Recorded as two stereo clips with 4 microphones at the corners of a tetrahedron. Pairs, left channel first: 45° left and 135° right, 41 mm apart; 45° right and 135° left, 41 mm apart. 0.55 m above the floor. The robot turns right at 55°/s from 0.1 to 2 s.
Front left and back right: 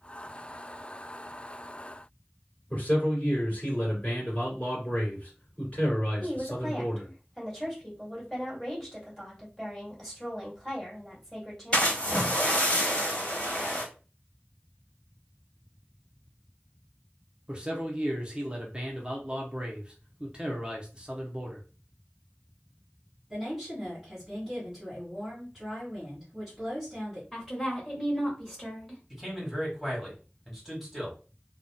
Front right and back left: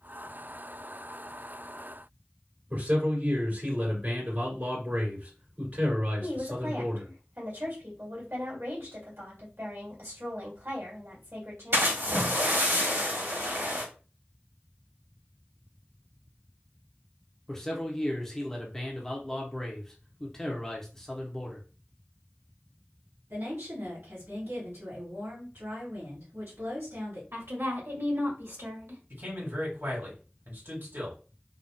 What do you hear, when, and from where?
2.7 s a man speaking: 95° left, 2.5 m
6.2 s a woman speaking: 125° left, 2.0 m
11.7 s a splash: 110° left, 1.9 m
17.5 s a man speaking: 105° right, 0.7 m
23.3 s a woman speaking: 140° left, 1.9 m
27.3 s a woman speaking: 130° left, 1.9 m
29.1 s a man speaking: 140° left, 1.8 m